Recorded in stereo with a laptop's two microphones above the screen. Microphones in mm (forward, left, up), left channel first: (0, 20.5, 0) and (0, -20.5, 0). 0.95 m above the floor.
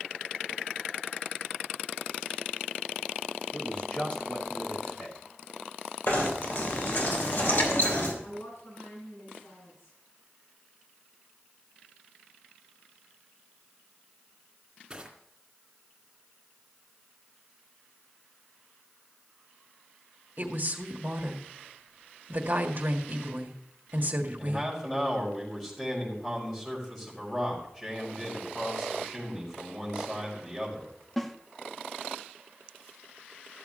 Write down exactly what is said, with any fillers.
It was just what he would expect. I walked behind him in silence. It was sweet water. The guide drank eagerly, and so did we. In half an hour we were standing upon the surface of a rock jammed in across the chimney from one side to the other.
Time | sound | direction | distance
3.5 | a man speaking | 35° left (ahead or behind) | 2.5 m
6.1 | knocking | 65° left (ahead or behind) | 3.5 m
8.2 | a woman speaking | 80° left | 8 m
14.9 | crushing | 20° right (ahead or behind) | 2.5 m
20.4 | a woman speaking | 50° right (ahead or behind) | 1.6 m
24.4 | a man speaking | 10° left (ahead or behind) | 5 m
31.2 | a snare drum | 5° left (ahead or behind) | 0.6 m